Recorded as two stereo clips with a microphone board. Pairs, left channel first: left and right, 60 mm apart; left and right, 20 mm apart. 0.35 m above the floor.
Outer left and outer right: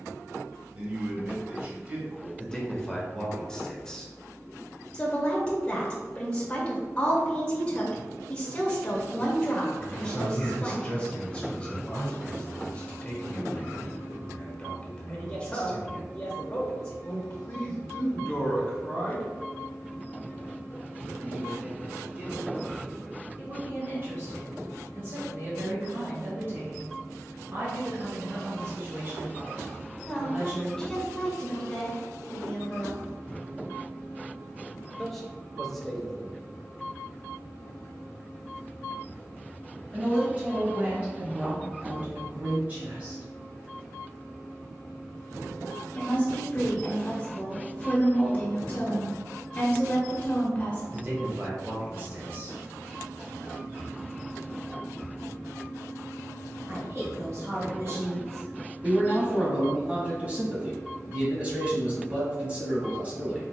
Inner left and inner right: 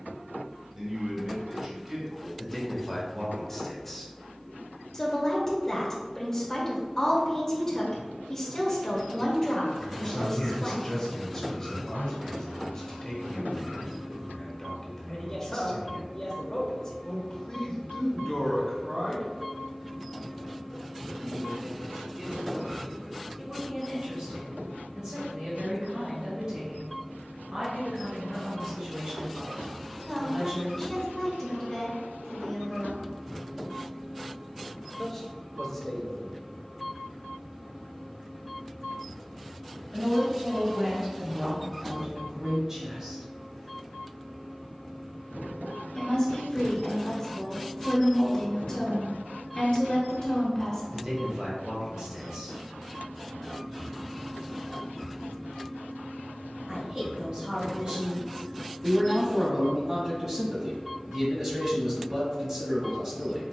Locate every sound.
0.7 s a man speaking: 30° right (ahead or behind), 1.4 m
2.4 s a man speaking: 10° left (ahead or behind), 0.8 m
4.9 s a woman speaking: 20° left (ahead or behind), 1.2 m
9.8 s a man speaking: 20° left (ahead or behind), 1.3 m
15.1 s a man speaking: 15° left (ahead or behind), 0.8 m
17.1 s a man speaking: 20° left (ahead or behind), 0.9 m
21.2 s a man speaking: 35° right (ahead or behind), 2.0 m
23.4 s a woman speaking: 40° right (ahead or behind), 1.6 m
30.1 s a woman speaking: 10° left (ahead or behind), 0.9 m
35.0 s a man speaking: 5° left (ahead or behind), 0.8 m
39.9 s a woman speaking: 25° right (ahead or behind), 1.3 m
46.0 s a woman speaking: 25° left (ahead or behind), 1.0 m
50.9 s a man speaking: 35° right (ahead or behind), 1.4 m
56.7 s a woman speaking: 55° right (ahead or behind), 1.7 m
58.8 s a man speaking: 25° right (ahead or behind), 1.9 m